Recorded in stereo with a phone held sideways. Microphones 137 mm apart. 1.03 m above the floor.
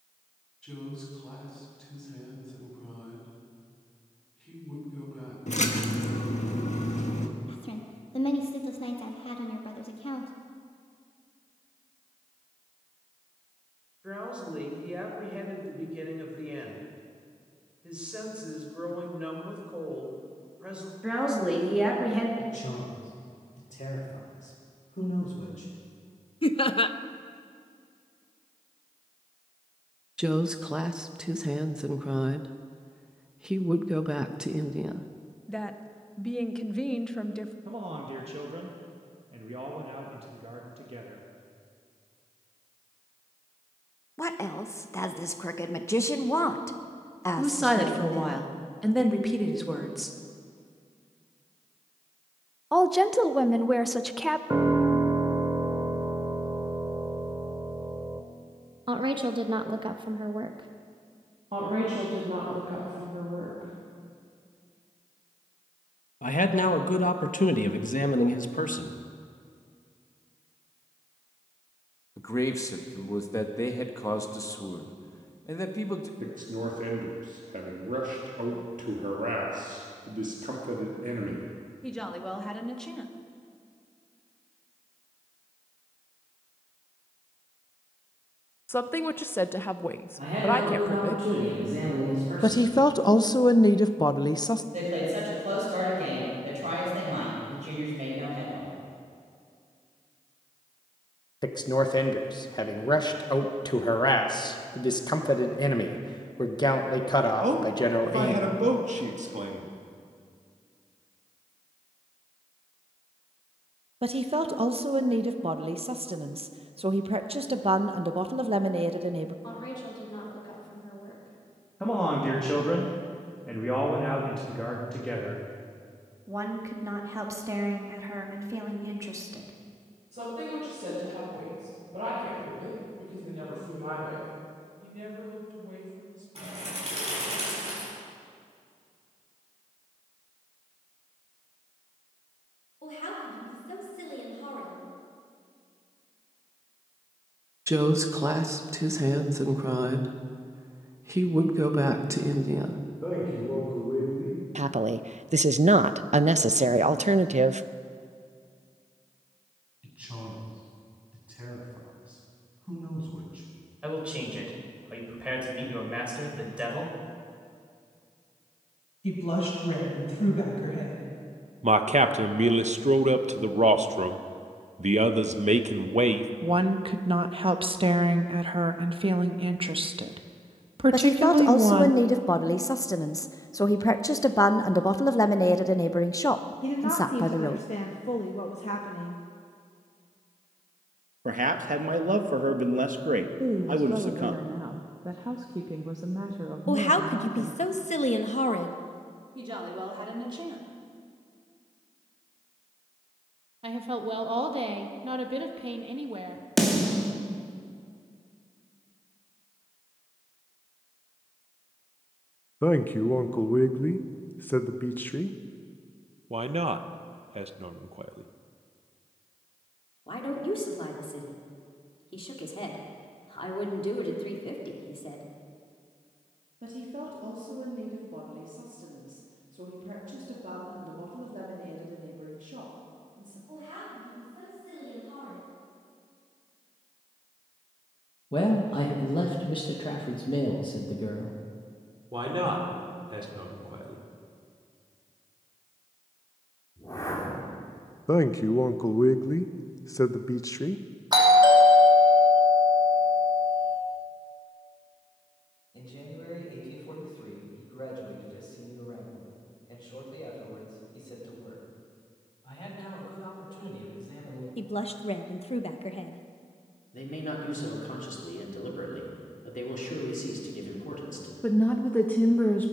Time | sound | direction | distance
0.6 | a woman speaking | 5° left (ahead or behind) | 8 m
5.5 | a splash | 60° left (ahead or behind) | 1.4 m
7.5 | a woman speaking | 45° left (ahead or behind) | 1.3 m
14.0 | a woman speaking | 10° right (ahead or behind) | 4 m
21.0 | a woman speaking | 5° right (ahead or behind) | 2 m
22.4 | a man speaking | 70° left (ahead or behind) | 3.5 m
26.4 | laughter | 45° left (ahead or behind) | 0.6 m
30.2 | a woman speaking | 5° right (ahead or behind) | 0.6 m
35.5 | a woman speaking | 5° left (ahead or behind) | 0.8 m
37.6 | a man speaking | 50° right (ahead or behind) | 1.5 m
44.2 | a woman speaking | 20° left (ahead or behind) | 0.9 m
47.4 | a woman speaking | centre (ahead or behind) | 1.8 m
52.7 | a woman speaking | centre (ahead or behind) | 0.7 m
54.5 | a piano | 25° right (ahead or behind) | 1.4 m
58.9 | a woman speaking | 40° right (ahead or behind) | 0.8 m
61.5 | a woman speaking | 60° right (ahead or behind) | 2.5 m
66.2 | a man speaking | 80° left | 0.9 m
72.2 | a man speaking | 25° left (ahead or behind) | 1.2 m
76.2 | a man speaking | 75° right (ahead or behind) | 1.6 m
81.8 | a woman speaking | 5° left (ahead or behind) | 1.5 m
88.7 | a woman speaking | 15° left (ahead or behind) | 0.5 m
90.2 | a man speaking | 75° right (ahead or behind) | 3.5 m
92.4 | a woman speaking | 30° left (ahead or behind) | 0.6 m
94.7 | a woman speaking | 65° right (ahead or behind) | 4.5 m
101.4 | a man speaking | 35° left (ahead or behind) | 1.0 m
107.4 | a man speaking | 65° right (ahead or behind) | 1.7 m
114.0 | a woman speaking | 45° right (ahead or behind) | 0.8 m
119.4 | a woman speaking | 35° left (ahead or behind) | 5.5 m
121.8 | a man speaking | 5° left (ahead or behind) | 1.9 m
126.3 | a woman speaking | 25° right (ahead or behind) | 1.7 m
130.1 | a woman speaking | 60° right (ahead or behind) | 6 m
134.8 | a woman speaking | 80° right | 5.5 m
136.3 | a bird | 50° right (ahead or behind) | 7.5 m
142.8 | a woman speaking | 65° left (ahead or behind) | 3.5 m
147.7 | a woman speaking | 20° right (ahead or behind) | 1.2 m
153.0 | a man speaking | 5° left (ahead or behind) | 4 m
154.6 | a woman speaking | 60° right (ahead or behind) | 0.5 m
159.8 | a man speaking | 10° right (ahead or behind) | 7.5 m
163.8 | a man speaking | 10° right (ahead or behind) | 4 m
169.0 | a woman speaking | 50° left (ahead or behind) | 6 m
171.6 | a man speaking | 60° right (ahead or behind) | 0.8 m
176.4 | a woman speaking | 40° right (ahead or behind) | 0.9 m
180.9 | a woman speaking | 25° left (ahead or behind) | 0.6 m
186.6 | a woman speaking | 55° left (ahead or behind) | 1.0 m
191.2 | a man speaking | 80° right | 1.0 m
193.4 | a woman speaking | 25° right (ahead or behind) | 0.8 m
196.7 | a woman speaking | 60° left (ahead or behind) | 1.0 m
199.3 | a woman speaking | 35° right (ahead or behind) | 2.5 m
203.6 | a woman speaking | 45° right (ahead or behind) | 1.3 m
206.6 | a snare drum | centre (ahead or behind) | 2.5 m
212.6 | a man speaking | 15° left (ahead or behind) | 0.7 m
216.3 | a man speaking | 50° right (ahead or behind) | 0.7 m
220.1 | a woman speaking | 40° left (ahead or behind) | 2.5 m
226.6 | a woman speaking | 75° right (ahead or behind) | 2.5 m
233.5 | a woman speaking | 40° right (ahead or behind) | 7 m
238.3 | a man speaking | 40° left (ahead or behind) | 1.4 m
242.1 | a man speaking | 35° right (ahead or behind) | 3 m
246.8 | a whoosh | 25° left (ahead or behind) | 2.5 m
248.1 | a man speaking | 25° left (ahead or behind) | 0.6 m
251.1 | a doorbell | 30° right (ahead or behind) | 3.5 m
255.7 | a man speaking | 35° left (ahead or behind) | 6 m
262.4 | a man speaking | 35° left (ahead or behind) | 6 m
264.6 | a woman speaking | 50° left (ahead or behind) | 1.0 m
266.9 | a man speaking | 75° left (ahead or behind) | 3.5 m
271.4 | a woman speaking | 15° left (ahead or behind) | 0.9 m